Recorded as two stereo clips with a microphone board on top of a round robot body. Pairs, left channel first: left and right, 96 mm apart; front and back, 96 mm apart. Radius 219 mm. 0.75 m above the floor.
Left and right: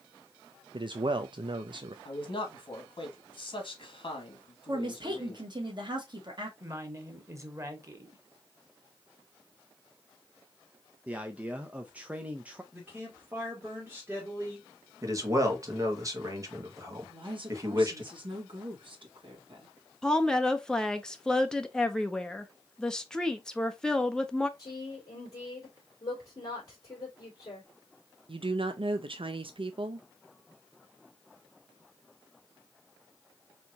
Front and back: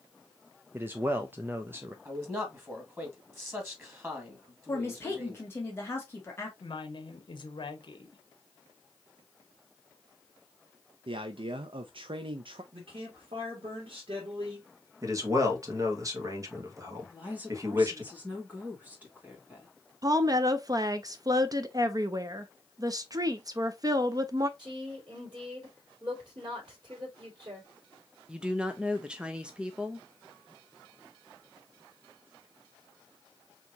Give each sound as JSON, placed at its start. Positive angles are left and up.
{"t": 0.7, "sound": "a man speaking", "azimuth_deg": -115, "distance_m": 0.6}
{"t": 2.0, "sound": "a man speaking", "azimuth_deg": 115, "distance_m": 1.9}
{"t": 4.7, "sound": "a woman speaking", "azimuth_deg": -60, "distance_m": 1.3}
{"t": 6.6, "sound": "a woman speaking", "azimuth_deg": -35, "distance_m": 1.4}
{"t": 11.1, "sound": "a man speaking", "azimuth_deg": -165, "distance_m": 0.6}
{"t": 12.7, "sound": "a man speaking", "azimuth_deg": -160, "distance_m": 1.7}
{"t": 15.0, "sound": "a man speaking", "azimuth_deg": -135, "distance_m": 1.6}
{"t": 17.1, "sound": "a woman speaking", "azimuth_deg": -110, "distance_m": 1.7}
{"t": 20.0, "sound": "a woman speaking", "azimuth_deg": 170, "distance_m": 0.7}
{"t": 24.6, "sound": "a woman speaking", "azimuth_deg": 140, "distance_m": 2.5}
{"t": 28.3, "sound": "a woman speaking", "azimuth_deg": -100, "distance_m": 0.6}